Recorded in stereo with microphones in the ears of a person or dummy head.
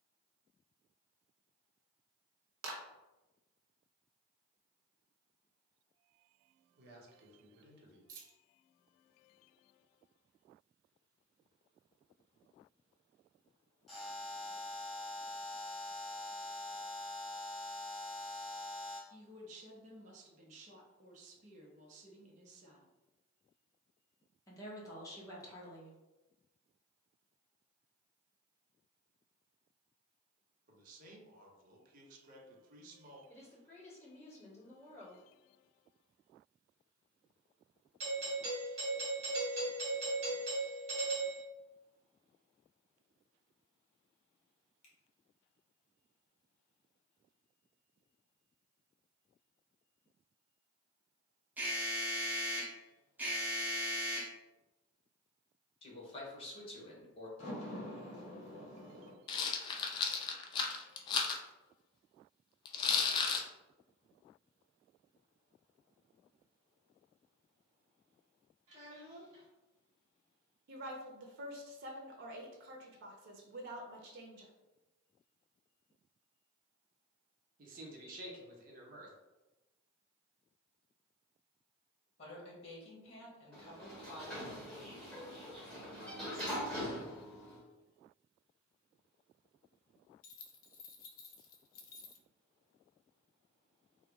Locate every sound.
2.6 s a clap: 70° right (ahead or behind), 0.9 m
6.8 s a man speaking: 60° right (ahead or behind), 1.2 m
8.1 s a dropped coin: 20° right (ahead or behind), 0.6 m
13.9 s a buzzer: 5° left (ahead or behind), 1.1 m
19.1 s a woman speaking: 40° right (ahead or behind), 0.8 m
24.5 s a woman speaking: 20° left (ahead or behind), 1.1 m
30.7 s a man speaking: 45° right (ahead or behind), 1.0 m
33.3 s a woman speaking: 15° left (ahead or behind), 2.0 m
38.0 s a doorbell: 35° right (ahead or behind), 1.6 m
44.8 s a finger snap: 45° left (ahead or behind), 1.4 m
51.6 s an alarm: 10° right (ahead or behind), 0.6 m
55.8 s a man speaking: 35° left (ahead or behind), 1.5 m
57.4 s a door slam: 45° left (ahead or behind), 1.4 m
59.3 s a rattle: 30° left (ahead or behind), 0.5 m
68.7 s a child speaking: 30° right (ahead or behind), 1.0 m
70.7 s a woman speaking: 60° right (ahead or behind), 0.6 m
77.6 s a man speaking: 50° right (ahead or behind), 0.7 m
82.2 s a woman speaking: 40° left (ahead or behind), 1.8 m
83.5 s a sliding door: 10° left (ahead or behind), 1.2 m
90.2 s keys jangling: 55° left (ahead or behind), 0.5 m